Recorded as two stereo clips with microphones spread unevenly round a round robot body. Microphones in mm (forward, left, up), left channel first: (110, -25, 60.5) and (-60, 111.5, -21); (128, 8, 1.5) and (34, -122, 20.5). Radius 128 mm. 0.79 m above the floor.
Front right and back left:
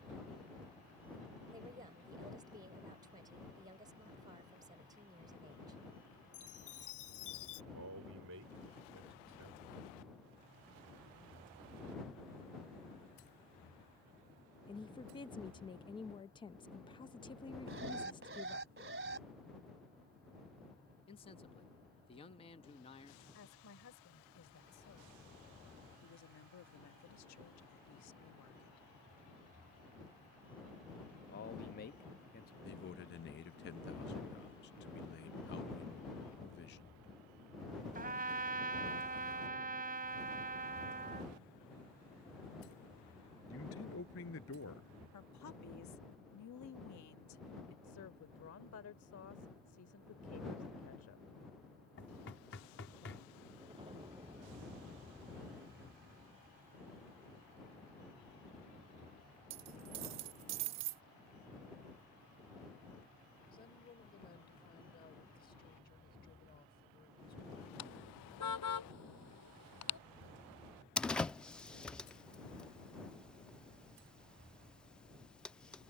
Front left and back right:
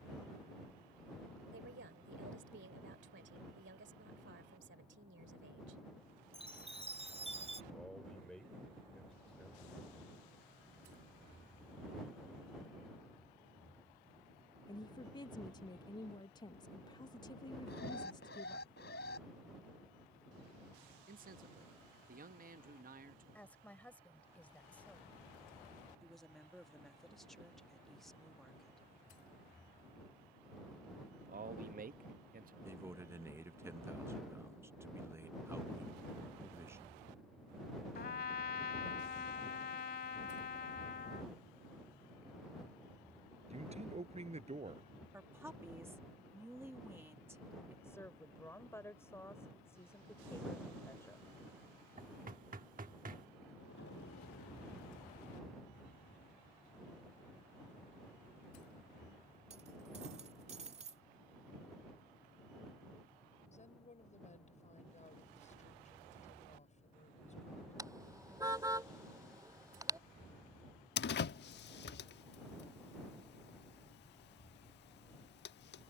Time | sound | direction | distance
1.5 | a woman speaking | 150° right | ?
6.3 | a chime | 75° right | ?
7.7 | a man speaking | 140° left | ?
14.7 | a woman speaking | 50° left | ?
17.7 | an alarm | 100° left | ?
21.1 | a man speaking | 120° right | ?
23.4 | a woman speaking | 25° right | ?
26.0 | a woman speaking | 30° right | ?
31.3 | a man speaking | 100° right | ?
32.6 | a man speaking | 60° right | ?
38.0 | a trumpet | 80° left | ?
43.5 | a man speaking | 80° right | ?
45.1 | a woman speaking | 50° right | ?
47.8 | a woman speaking | 20° right | ?
52.0 | knocking | 90° right | ?
53.6 | an explosion | 70° left | ?
59.5 | a dropped coin | straight behind | ?
63.5 | a woman speaking | 15° left | ?
67.8 | a car horn | 55° right | ?
71.0 | a door slam | 50° left | ?